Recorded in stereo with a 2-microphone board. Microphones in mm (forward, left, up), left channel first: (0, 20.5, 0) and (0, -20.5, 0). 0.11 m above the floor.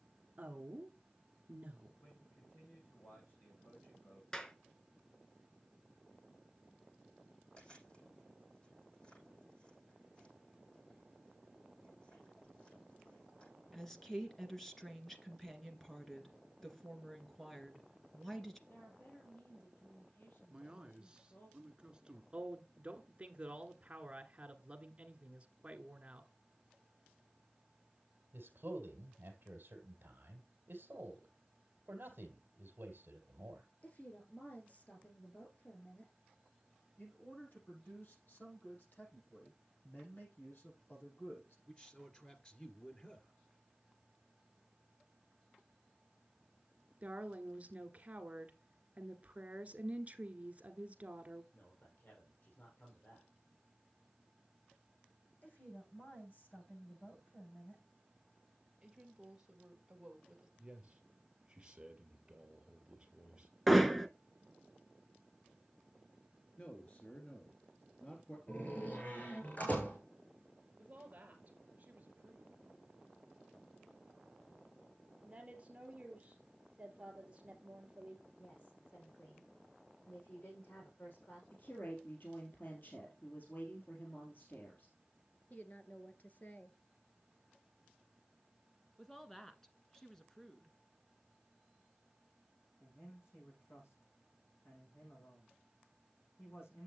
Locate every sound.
0.4 s a woman speaking: 30° right (ahead or behind), 1.4 m
2.0 s a man speaking: 55° left (ahead or behind), 6.5 m
4.3 s a clap: 15° left (ahead or behind), 1.1 m
7.6 s chewing: 30° left (ahead or behind), 6.5 m
13.7 s a woman speaking: 10° left (ahead or behind), 1.9 m
18.7 s a woman speaking: 60° left (ahead or behind), 4 m
20.5 s a man speaking: 20° right (ahead or behind), 1.2 m
22.3 s a man speaking: 30° right (ahead or behind), 1.4 m
28.3 s a man speaking: 50° right (ahead or behind), 2.5 m
33.8 s a woman speaking: 40° left (ahead or behind), 5.5 m
37.0 s a man speaking: 50° left (ahead or behind), 5 m
41.7 s a man speaking: 25° left (ahead or behind), 1.7 m
47.0 s a woman speaking: 35° right (ahead or behind), 1.3 m
51.5 s a man speaking: 50° left (ahead or behind), 4.5 m
55.4 s a woman speaking: 45° left (ahead or behind), 6.5 m
58.8 s a woman speaking: 15° right (ahead or behind), 2.5 m
60.6 s a man speaking: 20° right (ahead or behind), 2.5 m
63.7 s hammering: 5° left (ahead or behind), 0.8 m
66.6 s a man speaking: 35° left (ahead or behind), 1.6 m
68.5 s a door slam: 40° left (ahead or behind), 6 m
70.8 s a woman speaking: 40° right (ahead or behind), 2.5 m
75.2 s a woman speaking: 20° right (ahead or behind), 2.5 m
78.4 s a woman speaking: 55° left (ahead or behind), 7 m
81.5 s a woman speaking: 50° left (ahead or behind), 2.5 m
85.5 s a woman speaking: 40° left (ahead or behind), 1.4 m
89.0 s a woman speaking: 10° left (ahead or behind), 1.2 m
92.8 s a man speaking: 80° left, 8 m